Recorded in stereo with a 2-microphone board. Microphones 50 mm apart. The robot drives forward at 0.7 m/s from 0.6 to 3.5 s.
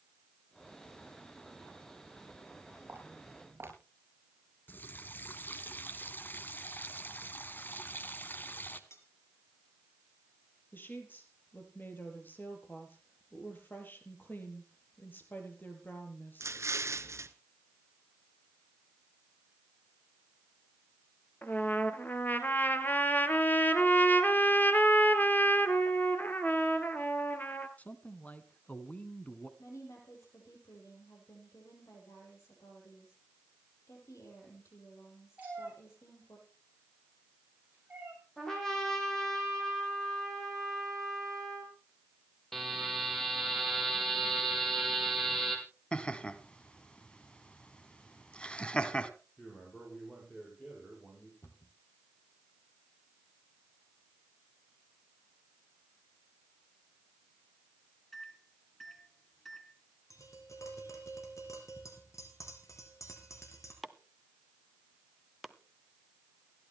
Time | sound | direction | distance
2.9 | footsteps | 50° right (ahead or behind) | 7.5 m
4.7 | a running tap | 40° left (ahead or behind) | 1.2 m
8.9 | cutlery clinking | 60° left (ahead or behind) | 3 m
10.7 | a woman speaking | 40° left (ahead or behind) | 4 m
16.4 | an explosion | 65° right (ahead or behind) | 1.1 m
21.4 | a trumpet | 35° left (ahead or behind) | 1.5 m
27.8 | a man speaking | 30° left (ahead or behind) | 1.3 m
29.6 | a woman speaking | 80° left | 7 m
35.4 | a cat meowing | 25° right (ahead or behind) | 6 m
38.4 | a trumpet | 10° left (ahead or behind) | 4.5 m
42.5 | a buzzer | 5° left (ahead or behind) | 4.5 m
45.9 | laughter | 20° left (ahead or behind) | 1.2 m
49.4 | a man speaking | 25° left (ahead or behind) | 7.5 m
51.4 | a cupboard door | 70° left (ahead or behind) | 2.5 m
58.1 | a microwave | 5° left (ahead or behind) | 4 m
60.1 | tapping | 80° left | 4 m
63.8 | chopping | 5° right (ahead or behind) | 0.9 m